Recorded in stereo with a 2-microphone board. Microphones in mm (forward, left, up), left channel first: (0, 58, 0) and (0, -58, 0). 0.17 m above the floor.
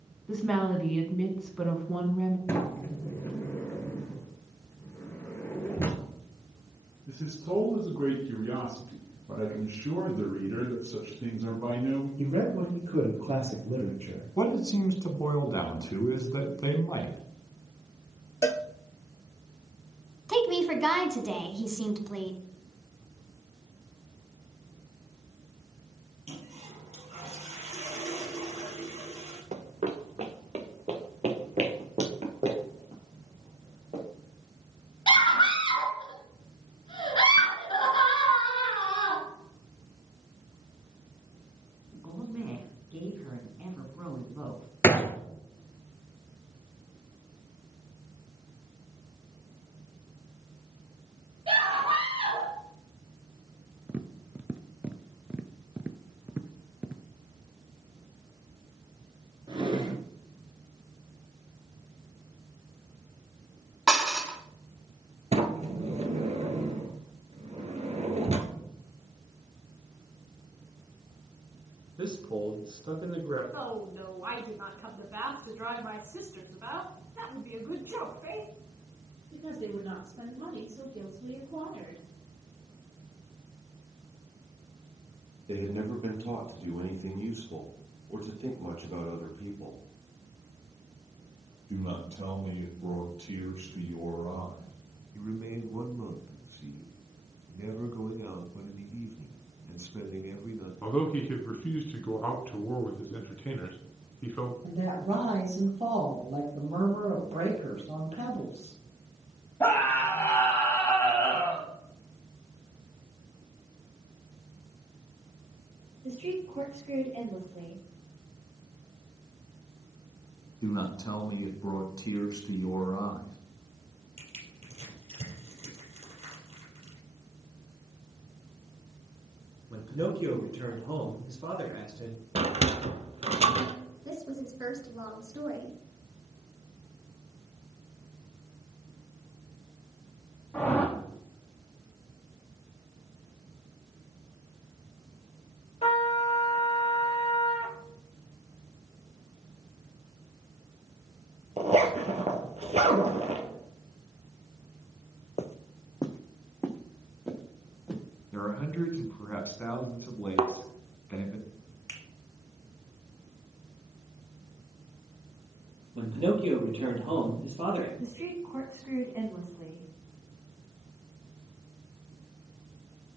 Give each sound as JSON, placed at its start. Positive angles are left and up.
{"t": 0.3, "sound": "a woman speaking", "side_deg": 0, "distance_m": 1.4}
{"t": 2.5, "sound": "a sliding door", "side_deg": 20, "distance_m": 1.2}
{"t": 7.1, "sound": "a man speaking", "side_deg": -30, "distance_m": 2.5}
{"t": 12.2, "sound": "a man speaking", "side_deg": -70, "distance_m": 2.5}
{"t": 14.4, "sound": "a man speaking", "side_deg": 30, "distance_m": 1.2}
{"t": 18.4, "sound": "a cowbell", "side_deg": 30, "distance_m": 0.5}
{"t": 20.3, "sound": "a woman speaking", "side_deg": -5, "distance_m": 1.1}
{"t": 26.3, "sound": "a toilet flushing", "side_deg": -70, "distance_m": 3.0}
{"t": 29.5, "sound": "running footsteps", "side_deg": -80, "distance_m": 0.6}
{"t": 35.1, "sound": "a scream", "side_deg": 45, "distance_m": 2.0}
{"t": 41.9, "sound": "a woman speaking", "side_deg": -15, "distance_m": 1.7}
{"t": 44.8, "sound": "a gunshot", "side_deg": 20, "distance_m": 0.7}
{"t": 51.5, "sound": "a scream", "side_deg": -55, "distance_m": 3.5}
{"t": 53.9, "sound": "tapping", "side_deg": -10, "distance_m": 0.7}
{"t": 59.5, "sound": "a drawer", "side_deg": -40, "distance_m": 1.2}
{"t": 63.9, "sound": "dishes clattering", "side_deg": -5, "distance_m": 1.2}
{"t": 65.3, "sound": "a sliding door", "side_deg": -70, "distance_m": 1.1}
{"t": 72.0, "sound": "a man speaking", "side_deg": -40, "distance_m": 1.6}
{"t": 73.5, "sound": "a woman speaking", "side_deg": -20, "distance_m": 1.5}
{"t": 79.3, "sound": "a woman speaking", "side_deg": -50, "distance_m": 2.5}
{"t": 85.5, "sound": "a man speaking", "side_deg": -60, "distance_m": 2.5}
{"t": 91.7, "sound": "a man speaking", "side_deg": -60, "distance_m": 3.5}
{"t": 95.1, "sound": "a man speaking", "side_deg": -25, "distance_m": 1.3}
{"t": 100.8, "sound": "a man speaking", "side_deg": 15, "distance_m": 1.2}
{"t": 104.6, "sound": "a woman speaking", "side_deg": -70, "distance_m": 4.5}
{"t": 109.6, "sound": "a scream", "side_deg": 15, "distance_m": 3.0}
{"t": 116.0, "sound": "a woman speaking", "side_deg": -70, "distance_m": 3.5}
{"t": 120.6, "sound": "a man speaking", "side_deg": 35, "distance_m": 1.3}
{"t": 124.2, "sound": "crushing", "side_deg": -60, "distance_m": 4.5}
{"t": 129.7, "sound": "a man speaking", "side_deg": -35, "distance_m": 2.5}
{"t": 132.3, "sound": "a sliding door", "side_deg": -60, "distance_m": 0.6}
{"t": 134.1, "sound": "a woman speaking", "side_deg": -30, "distance_m": 2.0}
{"t": 140.5, "sound": "a whoosh", "side_deg": 15, "distance_m": 1.4}
{"t": 145.8, "sound": "a trumpet", "side_deg": 60, "distance_m": 1.4}
{"t": 151.6, "sound": "a zipper", "side_deg": -70, "distance_m": 1.3}
{"t": 155.4, "sound": "footsteps", "side_deg": 75, "distance_m": 0.6}
{"t": 158.3, "sound": "a man speaking", "side_deg": 10, "distance_m": 1.4}
{"t": 160.4, "sound": "a thud", "side_deg": -55, "distance_m": 0.6}
{"t": 161.9, "sound": "a finger snap", "side_deg": 30, "distance_m": 1.6}
{"t": 165.9, "sound": "a man speaking", "side_deg": -60, "distance_m": 4.0}
{"t": 168.0, "sound": "a woman speaking", "side_deg": -20, "distance_m": 1.5}